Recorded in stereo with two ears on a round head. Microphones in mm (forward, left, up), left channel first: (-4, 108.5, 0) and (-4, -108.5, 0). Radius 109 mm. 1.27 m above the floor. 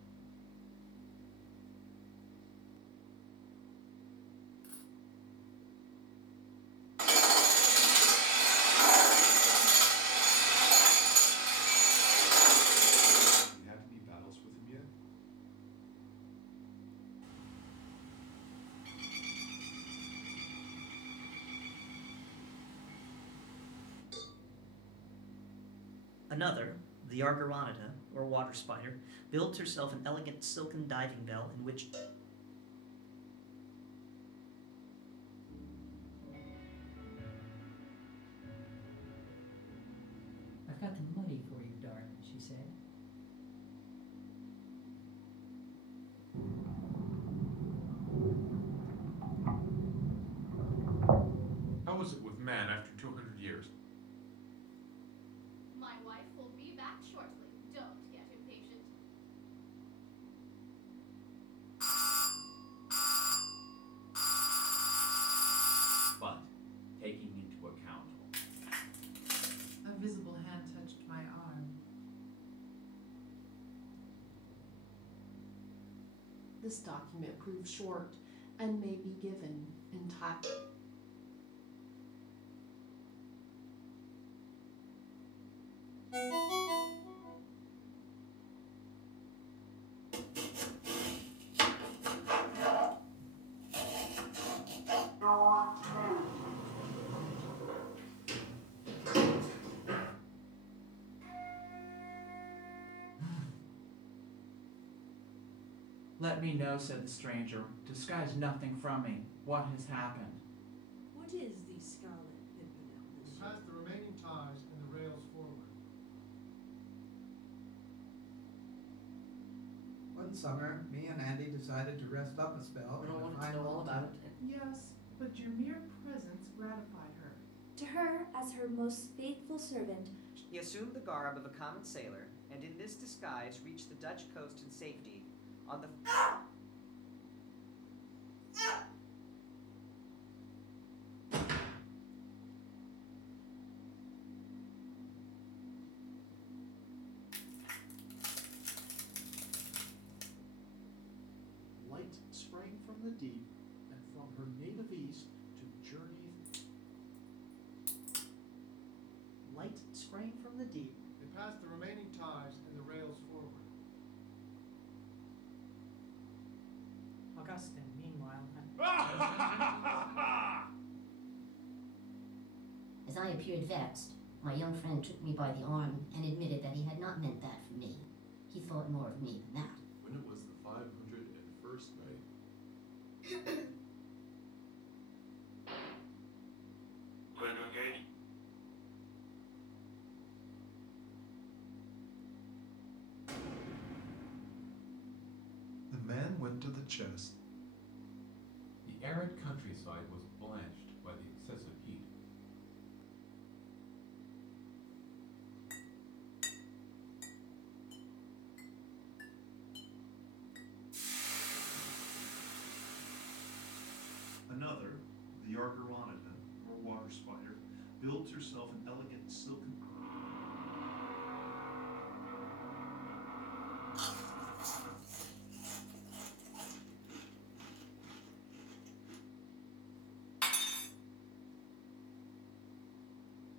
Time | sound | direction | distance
4.6 | a dropped coin | 10° left (ahead or behind) | 0.9 m
7.0 | hammering | 50° right (ahead or behind) | 1.5 m
13.5 | a man speaking | 30° left (ahead or behind) | 0.8 m
17.2 | a bird | 60° right (ahead or behind) | 1.4 m
24.1 | a cowbell | 65° right (ahead or behind) | 1.5 m
26.3 | a man speaking | 50° right (ahead or behind) | 0.5 m
31.9 | a cowbell | 60° right (ahead or behind) | 1.0 m
35.5 | a piano | 25° right (ahead or behind) | 1.7 m
40.7 | a man speaking | 20° left (ahead or behind) | 1.1 m
46.3 | breathing | 75° right (ahead or behind) | 0.6 m
51.9 | a man speaking | 45° right (ahead or behind) | 0.7 m
55.7 | a woman speaking | 45° right (ahead or behind) | 1.0 m
61.8 | a doorbell | 5° left (ahead or behind) | 1.3 m
66.2 | a man speaking | 10° right (ahead or behind) | 1.0 m
68.3 | a crack | 5° left (ahead or behind) | 0.9 m
69.8 | a woman speaking | 55° right (ahead or behind) | 1.6 m
76.6 | a woman speaking | 5° right (ahead or behind) | 0.5 m
80.4 | a cowbell | 65° right (ahead or behind) | 1.1 m
86.1 | a ringtone | 5° right (ahead or behind) | 0.7 m
90.1 | chopping | 35° right (ahead or behind) | 0.7 m
95.2 | a sliding door | 30° right (ahead or behind) | 0.8 m
101.2 | a flute | 55° right (ahead or behind) | 1.8 m
103.2 | a phone buzzing | 20° left (ahead or behind) | 1.4 m
106.2 | a woman speaking | 35° right (ahead or behind) | 0.7 m
111.1 | a woman speaking | 10° right (ahead or behind) | 0.7 m
113.2 | a man speaking | 45° right (ahead or behind) | 1.7 m
120.1 | a man speaking | 60° right (ahead or behind) | 1.3 m
123.0 | a man speaking | 25° right (ahead or behind) | 1.1 m
124.4 | a woman speaking | 50° right (ahead or behind) | 0.8 m
127.8 | a woman speaking | 35° right (ahead or behind) | 0.8 m
130.5 | a man speaking | 5° left (ahead or behind) | 0.5 m
136.1 | a shout | 65° right (ahead or behind) | 1.4 m
141.3 | a whoosh | 35° right (ahead or behind) | 0.7 m
147.3 | a crack | 15° left (ahead or behind) | 0.5 m
151.8 | a man speaking | 15° right (ahead or behind) | 0.6 m
156.4 | a crack | 10° left (ahead or behind) | 1.2 m
159.4 | a man speaking | 55° right (ahead or behind) | 1.0 m
161.2 | a man speaking | 45° right (ahead or behind) | 0.8 m
167.3 | a man speaking | 5° left (ahead or behind) | 0.8 m
168.8 | laughter | 35° right (ahead or behind) | 0.6 m
173.1 | a woman speaking | 65° right (ahead or behind) | 1.6 m
180.0 | a man speaking | 65° right (ahead or behind) | 1.1 m
183.2 | throat clearing | 30° right (ahead or behind) | 0.7 m
185.7 | a gunshot | 30° right (ahead or behind) | 1.2 m
187.3 | a man speaking | 70° right (ahead or behind) | 1.2 m
193.3 | an explosion | 10° right (ahead or behind) | 0.6 m
195.9 | a man speaking | 80° right | 0.8 m
198.9 | a man speaking | 20° left (ahead or behind) | 1.1 m
205.7 | a clink | 50° left (ahead or behind) | 0.6 m
210.9 | frying | 50° right (ahead or behind) | 1.7 m
214.5 | a man speaking | 45° right (ahead or behind) | 1.1 m
219.8 | a squeak | 80° right | 1.2 m
223.9 | chewing | 25° right (ahead or behind) | 0.5 m
230.4 | cutlery clinking | 5° left (ahead or behind) | 0.6 m